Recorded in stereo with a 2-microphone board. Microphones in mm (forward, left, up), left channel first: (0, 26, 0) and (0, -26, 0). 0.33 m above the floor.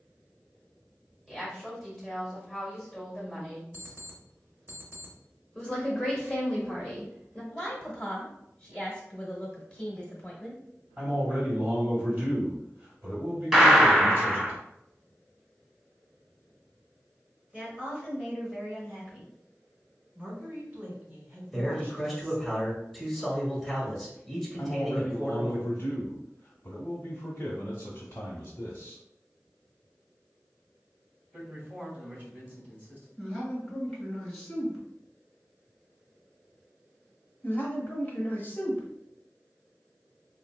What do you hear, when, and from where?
1.3 s a woman speaking: centre (ahead or behind), 1.7 m
3.7 s an alarm clock: 40° right (ahead or behind), 0.9 m
5.5 s a woman speaking: 15° left (ahead or behind), 1.3 m
7.5 s a woman speaking: 15° left (ahead or behind), 0.9 m
11.0 s a man speaking: 25° right (ahead or behind), 1.2 m
13.5 s a gunshot: 10° right (ahead or behind), 0.8 m
17.5 s a woman speaking: 25° right (ahead or behind), 1.3 m
20.1 s a woman speaking: 35° right (ahead or behind), 1.7 m
21.5 s a man speaking: centre (ahead or behind), 1.4 m
24.6 s a man speaking: 40° left (ahead or behind), 1.0 m
31.3 s a man speaking: 30° right (ahead or behind), 1.9 m
33.2 s a man speaking: centre (ahead or behind), 1.9 m
37.4 s a man speaking: 35° left (ahead or behind), 1.1 m